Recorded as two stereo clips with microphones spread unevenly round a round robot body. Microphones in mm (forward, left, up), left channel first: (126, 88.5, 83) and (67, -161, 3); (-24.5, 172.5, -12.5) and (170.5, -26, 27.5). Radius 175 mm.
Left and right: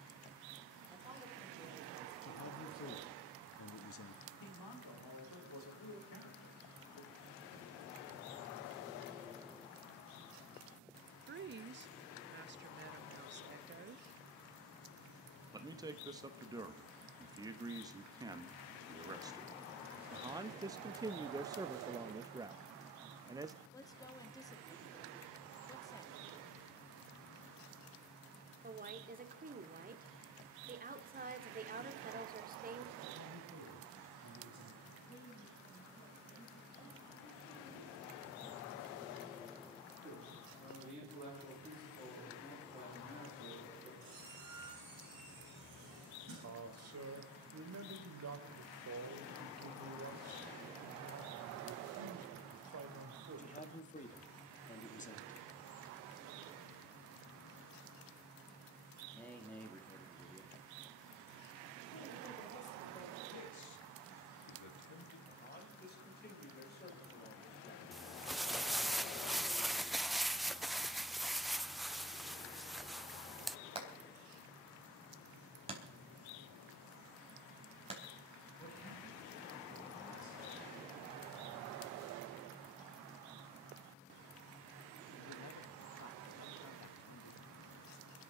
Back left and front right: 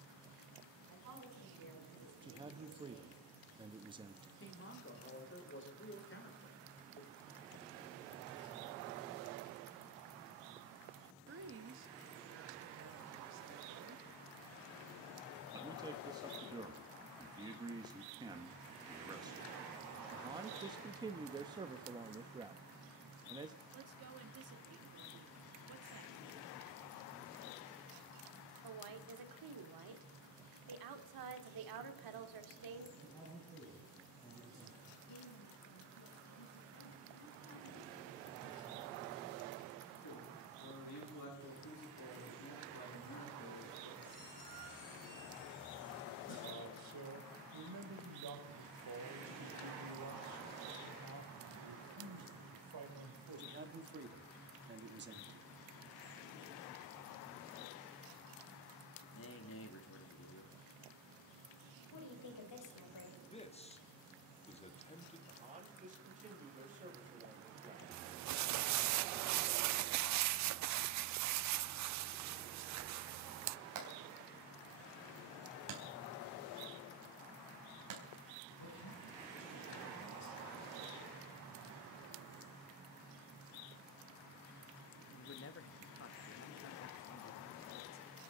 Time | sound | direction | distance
0.9 | a woman speaking | 30° right | 7 m
2.2 | a man speaking | 35° left | 0.8 m
4.4 | a man speaking | 90° left | 3.5 m
11.3 | a woman speaking | 95° right | 0.7 m
15.5 | a man speaking | 125° right | 1.2 m
20.1 | a man speaking | 125° right | 0.5 m
23.7 | a woman speaking | 5° right | 1.6 m
28.6 | a woman speaking | 50° right | 1.9 m
33.0 | a man speaking | 145° right | 5.5 m
35.1 | a woman speaking | 160° left | 8 m
40.0 | a man speaking | straight behind | 9.5 m
44.0 | a squeak | 155° right | 9 m
46.4 | a man speaking | 80° right | 2.5 m
53.4 | a man speaking | 5° left | 1.9 m
59.1 | a man speaking | 170° left | 1.2 m
61.9 | a woman speaking | 150° left | 3.5 m
63.2 | a man speaking | 75° left | 1.8 m
65.3 | a man speaking | 20° left | 5 m
67.9 | crumpling | 10° right | 0.5 m
73.8 | hammering | 35° right | 4.5 m
78.6 | a man speaking | 170° left | 8.5 m
85.1 | a man speaking | 115° left | 0.7 m